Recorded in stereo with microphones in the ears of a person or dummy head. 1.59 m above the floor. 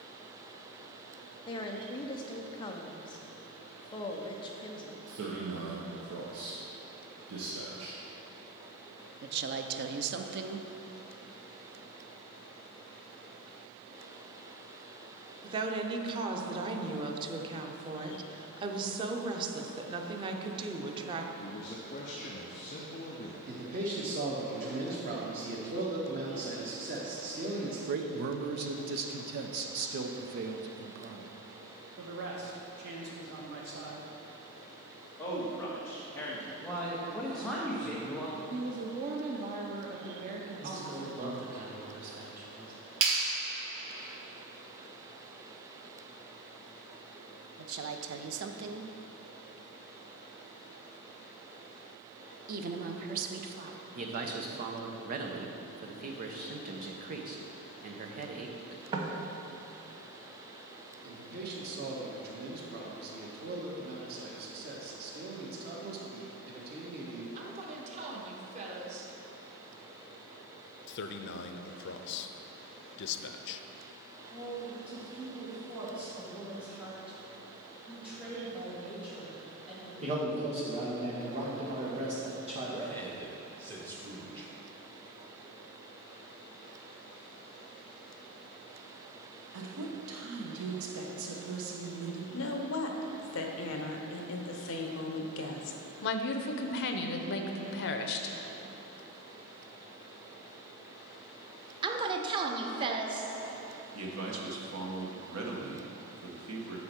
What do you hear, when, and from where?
1.5 s a woman speaking: 20° left (ahead or behind), 0.7 m
5.1 s a man speaking: 85° right, 1.0 m
9.2 s a woman speaking: 55° right (ahead or behind), 0.7 m
15.4 s a woman speaking: 25° right (ahead or behind), 0.8 m
21.4 s a man speaking: 35° left (ahead or behind), 0.7 m
23.5 s a man speaking: 45° right (ahead or behind), 1.0 m
27.9 s a man speaking: 55° right (ahead or behind), 0.6 m
32.0 s a man speaking: 60° right (ahead or behind), 1.4 m
35.2 s a man speaking: 15° left (ahead or behind), 1.9 m
36.6 s a man speaking: centre (ahead or behind), 1.1 m
38.5 s a woman speaking: 45° right (ahead or behind), 0.7 m
40.6 s a man speaking: 50° right (ahead or behind), 2.5 m
43.0 s a clap: 65° right (ahead or behind), 3 m
47.6 s a woman speaking: 70° right (ahead or behind), 0.5 m
52.5 s a woman speaking: 45° right (ahead or behind), 0.8 m
54.0 s a man speaking: 50° right (ahead or behind), 0.8 m
58.9 s knocking: 25° right (ahead or behind), 0.8 m
61.0 s a man speaking: 55° right (ahead or behind), 1.3 m
67.3 s a woman speaking: 40° right (ahead or behind), 1.3 m
70.9 s a man speaking: 65° left (ahead or behind), 0.5 m
74.3 s a woman speaking: 5° right (ahead or behind), 2.5 m
80.0 s a man speaking: 35° right (ahead or behind), 1.7 m
82.7 s a man speaking: 20° right (ahead or behind), 0.9 m
89.5 s a woman speaking: 80° right, 1.0 m
92.3 s a woman speaking: 65° left (ahead or behind), 0.9 m
96.0 s a woman speaking: 65° left (ahead or behind), 0.7 m
101.8 s a woman speaking: 25° right (ahead or behind), 0.8 m
103.9 s a man speaking: 85° right, 1.4 m